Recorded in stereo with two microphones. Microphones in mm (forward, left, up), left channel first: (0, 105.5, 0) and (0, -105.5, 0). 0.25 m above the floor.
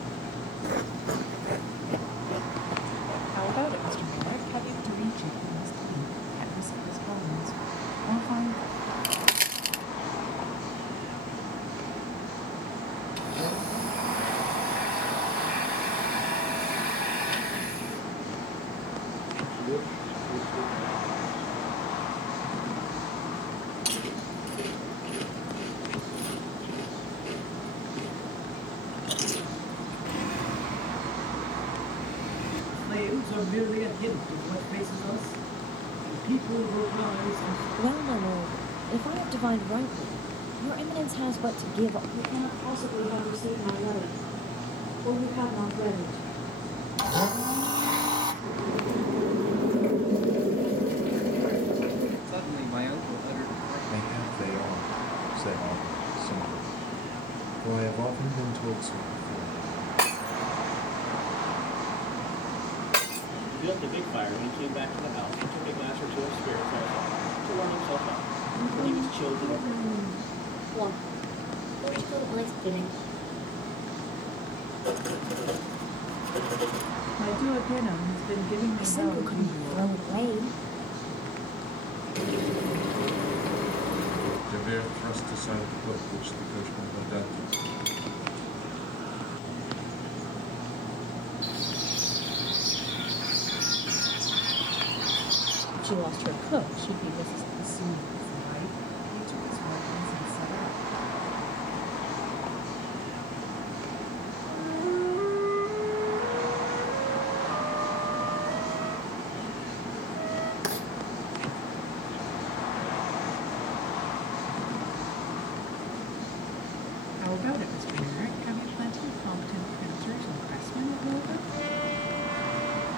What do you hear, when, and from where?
0.6 s running footsteps: 50° right (ahead or behind), 0.7 m; by 4.3 s 20° right (ahead or behind), 4 m
3.3 s a woman speaking: 20° left (ahead or behind), 1.1 m
4.8 s a woman speaking: 35° right (ahead or behind), 2.5 m
8.7 s a crack: 40° right (ahead or behind), 0.9 m
13.2 s a blender: 45° right (ahead or behind), 5.5 m
19.5 s a man speaking: 25° right (ahead or behind), 4 m
23.9 s chewing: 30° right (ahead or behind), 4 m
30.1 s a drawer: 40° left (ahead or behind), 1.1 m
32.7 s a man speaking: 75° right (ahead or behind), 4.5 m
37.8 s a woman speaking: 25° right (ahead or behind), 1.0 m
42.1 s a woman speaking: 25° right (ahead or behind), 4 m
47.0 s a blender: 20° right (ahead or behind), 1.9 m
48.4 s boiling: 45° right (ahead or behind), 9 m
52.3 s a man speaking: 50° right (ahead or behind), 1.6 m
53.9 s a man speaking: 20° right (ahead or behind), 3.5 m
60.0 s breaking glass: 50° right (ahead or behind), 9 m
63.5 s a man speaking: 35° right (ahead or behind), 6 m
68.6 s a woman speaking: 50° right (ahead or behind), 6 m
70.7 s a woman speaking: 25° right (ahead or behind), 4 m
74.8 s writing: 80° right, 4 m
77.2 s a woman speaking: centre (ahead or behind), 1.8 m
78.8 s a woman speaking: 15° right (ahead or behind), 1.6 m
82.2 s frying: 45° right (ahead or behind), 4.5 m
84.5 s a man speaking: 65° right (ahead or behind), 5 m
87.5 s a bell: 55° right (ahead or behind), 3 m
91.4 s a bird: 65° right (ahead or behind), 3 m
95.8 s a woman speaking: 20° right (ahead or behind), 0.9 m
97.6 s a woman speaking: 20° right (ahead or behind), 4.5 m
104.5 s a flute: 70° right (ahead or behind), 3 m
110.6 s writing: 65° right (ahead or behind), 3.5 m
117.2 s a woman speaking: 55° right (ahead or behind), 2.5 m
121.5 s a trumpet: 20° right (ahead or behind), 6 m